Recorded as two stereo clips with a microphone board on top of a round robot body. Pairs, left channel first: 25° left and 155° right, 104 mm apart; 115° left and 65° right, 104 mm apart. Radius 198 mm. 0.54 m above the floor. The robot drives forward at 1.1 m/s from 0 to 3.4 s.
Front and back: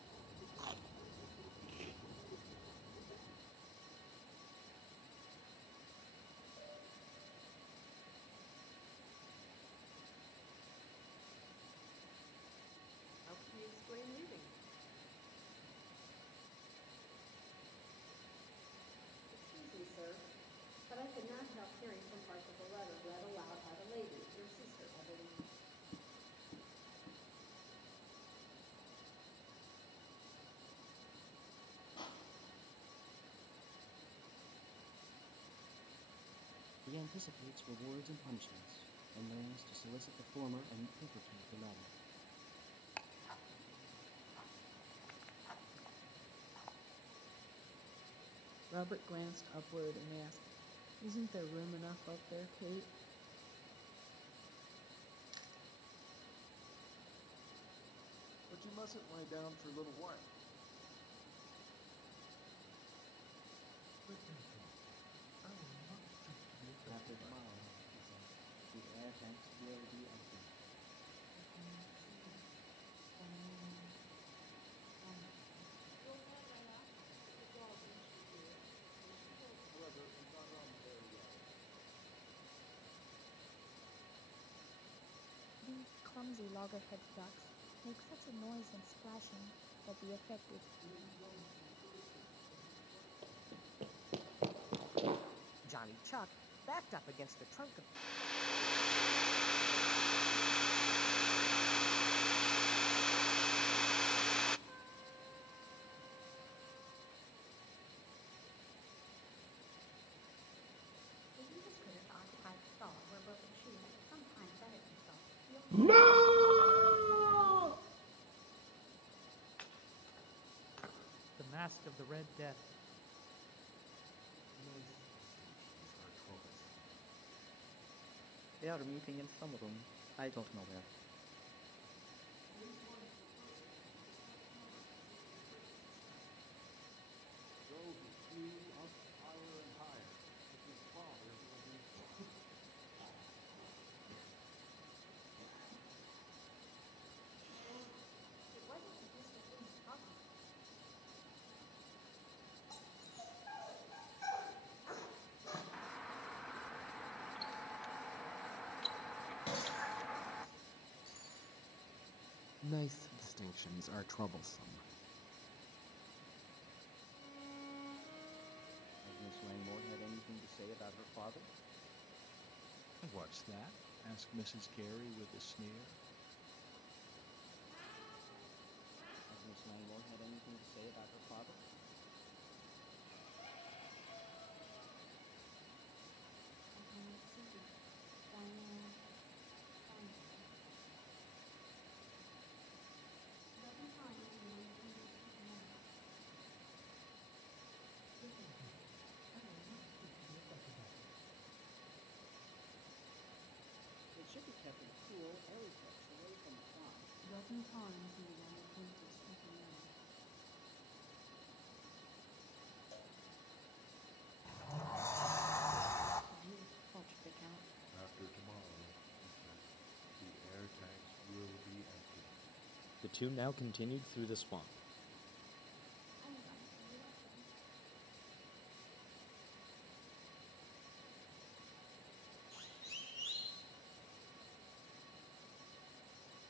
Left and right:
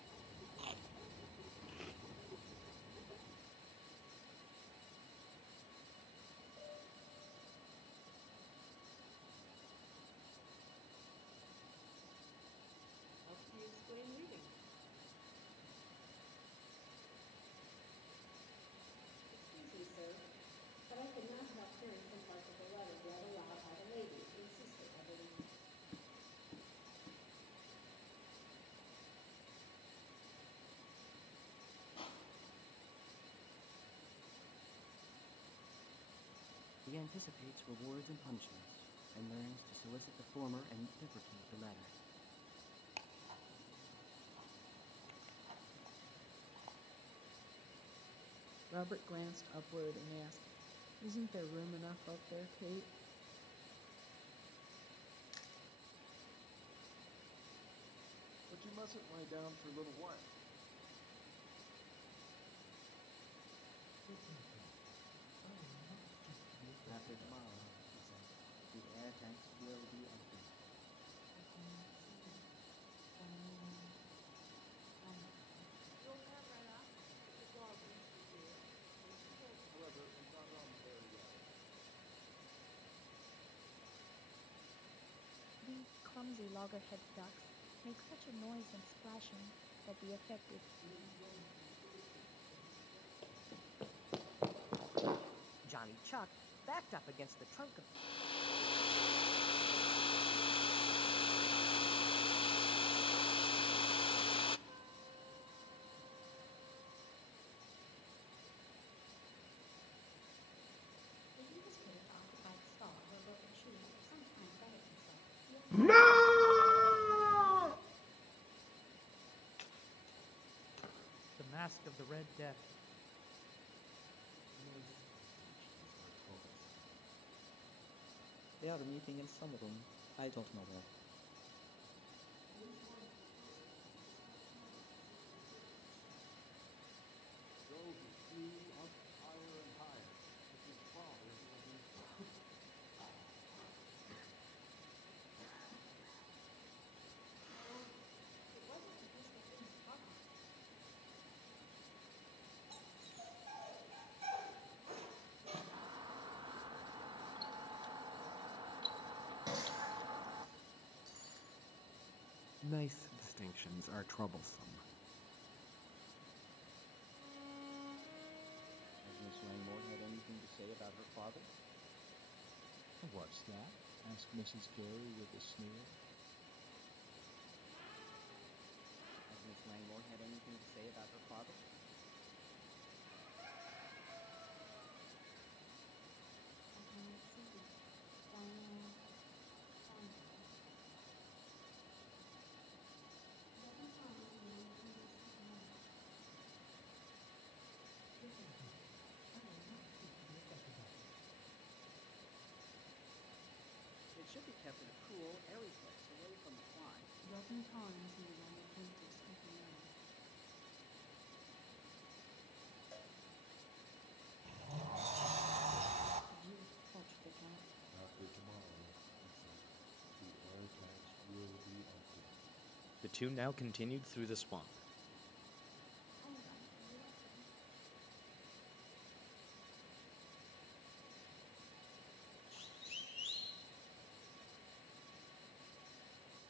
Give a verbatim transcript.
Beautifully moving. Excuse me, sir, but I could not help hearing some parts of the letter read aloud by the lady, your sister, I believe. He anticipates rewards and punishments, and learns to solicit the former and deprecate the latter. Robert glanced upward and asked, "Isn't there room enough up there, Kate?" But you mustn't lie down for a little while. After tomorrow, he said, the air tanks will be empty. However, we've not run very well. These clumsy loggerhead ducks make such a noise and splashing that the effect is... Johnny Chuck backed up against the trunk of... The Mask of the Red Death. Our troubles. They are meeting in some room. I don't know where. So he flew up higher and higher with his father in the underneath. Nice distinctions are troublesome. Has Miss Langmore had anything to say about her father? What's that? Asked Missus Carey with a sneer. Has Miss Langmore had anything to say about her father? They should be kept in a cool, airy place away from the flies. Dozen times he was on the point of speaking out. You touched the count. After tomorrow, he said, the air tanks will be empty. The two now continued through the swamp.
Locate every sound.
0.6 s chewing: 95° right, 0.7 m; by 2.0 s 155° right, 1.8 m
6.6 s a piano: straight ahead, 8 m
13.3 s a woman speaking: 45° right, 2 m
19.3 s a woman speaking: 105° left, 4 m
25.4 s footsteps: 85° right, 0.6 m; by 27.2 s 55° left, 2.5 m
32.0 s crushing: 70° left, 2.5 m
36.9 s a man speaking: 175° right, 1.1 m
43.0 s ticking: 55° right, 1.5 m
48.7 s a woman speaking: 115° right, 0.9 m
55.3 s chewing: 160° left, 2.0 m
58.5 s a man speaking: 25° right, 1.6 m
64.0 s a man speaking: 110° left, 3.5 m
66.9 s a man speaking: 165° left, 2.0 m
71.3 s a woman speaking: 160° left, 3.5 m
76.0 s a woman speaking: 5° right, 4 m
79.7 s a man speaking: 20° right, 2.5 m
85.6 s a woman speaking: 45° left, 0.6 m
90.8 s a woman speaking: 40° right, 3.5 m
93.2 s running footsteps: 150° left, 0.8 m; by 95.2 s 120° right, 1.4 m
95.6 s a man speaking: 65° left, 0.8 m
98.0 s a hair dryer: 105° left, 0.9 m
104.7 s a trumpet: 80° right, 1.5 m
111.4 s a woman speaking: 95° left, 3.5 m
115.7 s a scream: 155° right, 1.4 m
119.6 s chopping: 100° left, 4 m
121.4 s a man speaking: 155° left, 1.1 m
124.5 s a man speaking: 40° right, 3 m
128.6 s a man speaking: 125° left, 1.0 m
132.5 s a woman speaking: 40° right, 7.5 m
137.7 s a man speaking: 155° left, 2.5 m
141.9 s throat clearing: 165° right, 4 m
148.5 s a woman speaking: 85° left, 4 m
152.7 s a dog barking: 40° right, 3.5 m
155.7 s a doorbell: 65° right, 1.7 m
159.5 s breaking glass: 15° right, 7 m
162.6 s a man speaking: 55° left, 0.8 m
167.1 s a violin: 15° right, 7.5 m
169.0 s a man speaking: 30° right, 1.0 m
173.0 s a man speaking: 65° right, 0.7 m
177.6 s a cat meowing: 60° right, 8.5 m
179.3 s a man speaking: straight ahead, 1.0 m
183.1 s a bird: straight ahead, 1.7 m
186.8 s a woman speaking: 155° left, 3 m
193.6 s a woman speaking: 95° left, 6 m
198.2 s a man speaking: 150° left, 4 m
204.2 s a man speaking: 160° right, 1.7 m
207.2 s a woman speaking: 65° left, 2 m
212.9 s a cowbell: 30° left, 2.5 m
214.4 s a sliding door: 45° right, 1.0 m
216.3 s a woman speaking: 80° right, 2.0 m
217.9 s a man speaking: 50° right, 1.8 m
223.0 s a man speaking: 30° left, 0.7 m
226.2 s a woman speaking: 155° left, 3.5 m
232.5 s a siren: 90° left, 8.5 m; by 233.6 s 80° left, 9 m